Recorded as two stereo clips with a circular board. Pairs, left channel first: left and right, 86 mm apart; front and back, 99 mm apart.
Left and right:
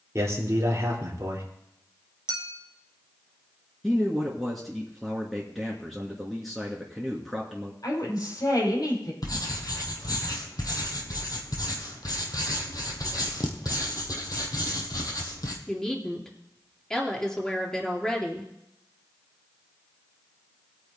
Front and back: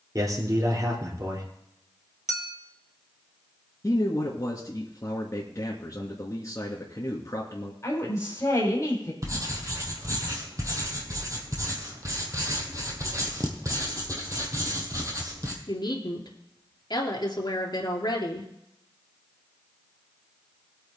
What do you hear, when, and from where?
0.1 s a man speaking: 135° right, 3.5 m
2.3 s a clink: 95° right, 2.5 m
3.8 s a man speaking: straight ahead, 1.9 m
7.8 s a woman speaking: 55° left, 5 m
9.2 s writing: 125° left, 1.9 m
15.7 s a woman speaking: 10° left, 2.5 m